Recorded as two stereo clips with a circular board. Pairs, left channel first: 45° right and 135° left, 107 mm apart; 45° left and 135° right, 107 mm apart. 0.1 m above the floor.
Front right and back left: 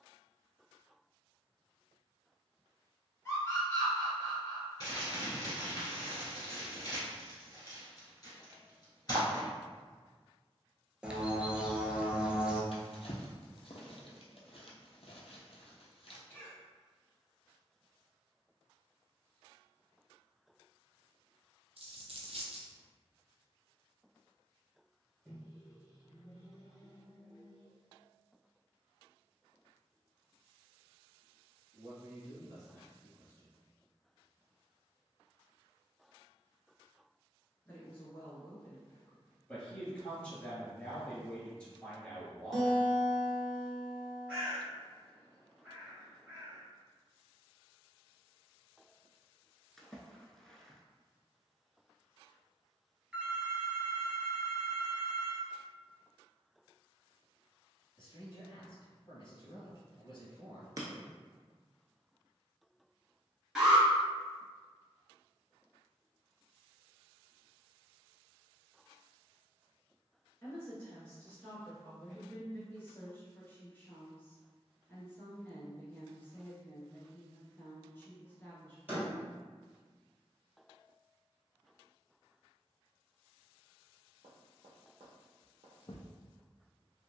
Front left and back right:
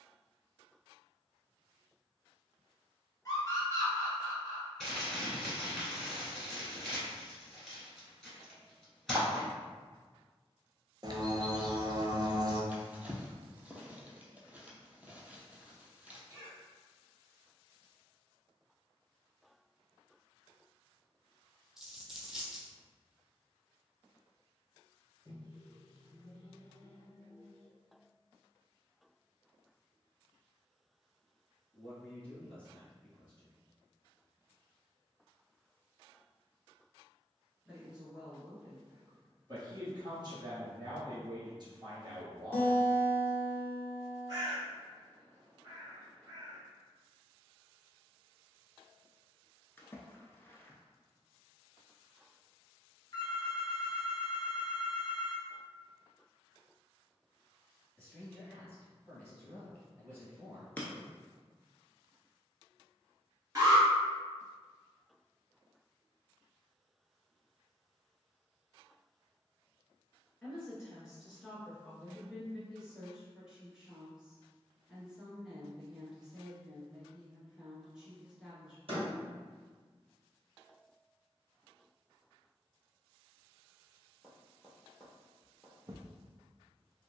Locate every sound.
3.2 s a scream: 15° left, 1.2 m
4.8 s crumpling: 45° right, 1.8 m
11.0 s a bird: 150° right, 0.5 m
12.7 s a drawer: 60° right, 0.7 m
16.3 s a cough: 105° right, 1.5 m
21.8 s a dropped coin: 140° left, 0.7 m
25.2 s a microwave: 55° left, 1.4 m
31.7 s a man speaking: 115° left, 1.7 m
37.6 s a woman speaking: 80° right, 1.1 m
39.5 s a man speaking: 120° right, 1.7 m
42.5 s a guitar: 30° left, 1.1 m
44.3 s a bird: 155° right, 1.9 m
49.8 s a splash: 30° left, 0.5 m
53.1 s a phone ringing: 55° left, 1.2 m
58.0 s a man speaking: 40° right, 1.3 m
60.8 s breaking glass: 110° left, 0.7 m
63.5 s an alarm: 145° right, 1.5 m
70.4 s a woman speaking: 50° right, 1.5 m
72.7 s a woman speaking: 60° right, 1.3 m
78.9 s a door slam: 150° right, 1.7 m
84.2 s tapping: 125° left, 0.9 m
85.9 s a thud: 85° right, 0.5 m